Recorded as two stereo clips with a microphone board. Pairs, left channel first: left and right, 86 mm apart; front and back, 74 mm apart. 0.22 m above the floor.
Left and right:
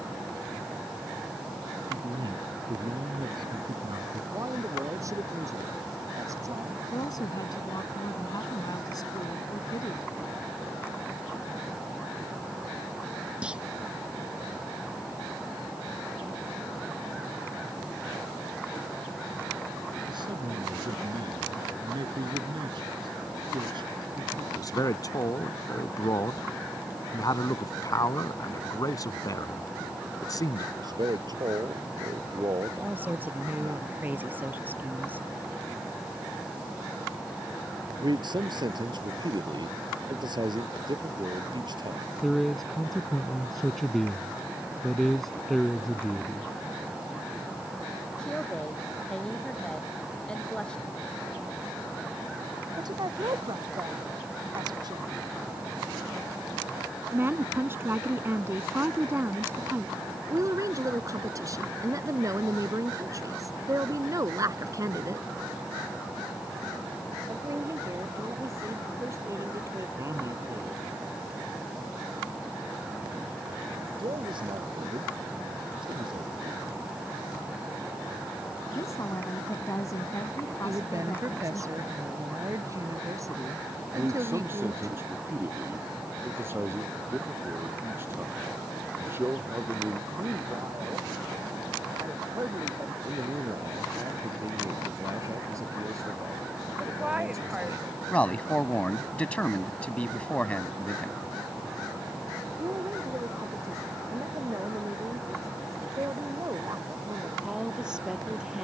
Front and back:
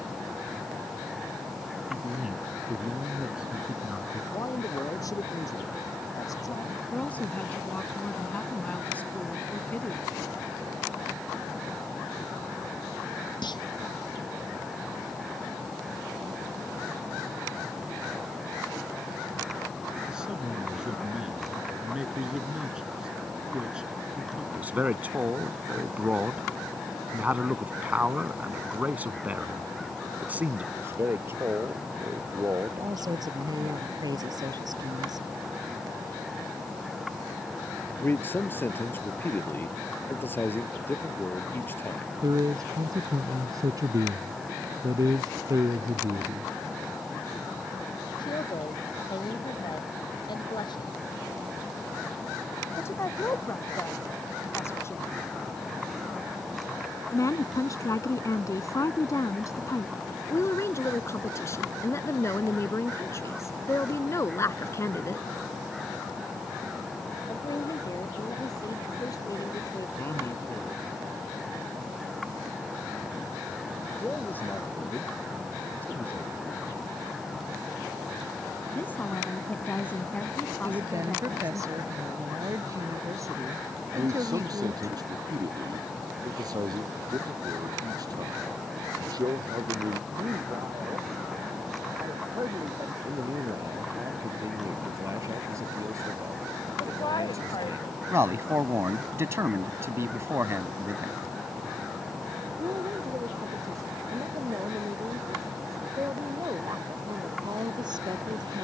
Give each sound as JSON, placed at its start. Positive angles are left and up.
{"t": 1.9, "sound": "a man speaking", "azimuth_deg": -105}
{"t": 4.3, "sound": "a man speaking", "azimuth_deg": -40}
{"t": 6.9, "sound": "a woman speaking", "azimuth_deg": 65}
{"t": 13.4, "sound": "a clunk", "azimuth_deg": -10}
{"t": 20.1, "sound": "a man speaking", "azimuth_deg": -105}
{"t": 24.5, "sound": "a man speaking", "azimuth_deg": 115}
{"t": 30.7, "sound": "a man speaking", "azimuth_deg": -125}
{"t": 32.8, "sound": "a woman speaking", "azimuth_deg": -155}
{"t": 38.0, "sound": "a man speaking", "azimuth_deg": -60}
{"t": 42.2, "sound": "a man speaking", "azimuth_deg": 180}
{"t": 48.2, "sound": "a woman speaking", "azimuth_deg": 10}
{"t": 52.8, "sound": "a woman speaking", "azimuth_deg": -55}
{"t": 57.1, "sound": "a woman speaking", "azimuth_deg": -30}
{"t": 60.3, "sound": "a woman speaking", "azimuth_deg": -45}
{"t": 67.3, "sound": "a woman speaking", "azimuth_deg": -35}
{"t": 70.0, "sound": "a man speaking", "azimuth_deg": -45}
{"t": 74.0, "sound": "a man speaking", "azimuth_deg": -65}
{"t": 78.8, "sound": "a woman speaking", "azimuth_deg": 55}
{"t": 80.6, "sound": "a woman speaking", "azimuth_deg": -140}
{"t": 84.0, "sound": "a man speaking", "azimuth_deg": -150}
{"t": 90.1, "sound": "a man speaking", "azimuth_deg": -140}
{"t": 93.0, "sound": "a man speaking", "azimuth_deg": -140}
{"t": 96.8, "sound": "a woman speaking", "azimuth_deg": -10}
{"t": 98.1, "sound": "a man speaking", "azimuth_deg": 155}
{"t": 102.6, "sound": "a woman speaking", "azimuth_deg": -140}
{"t": 107.4, "sound": "a woman speaking", "azimuth_deg": -170}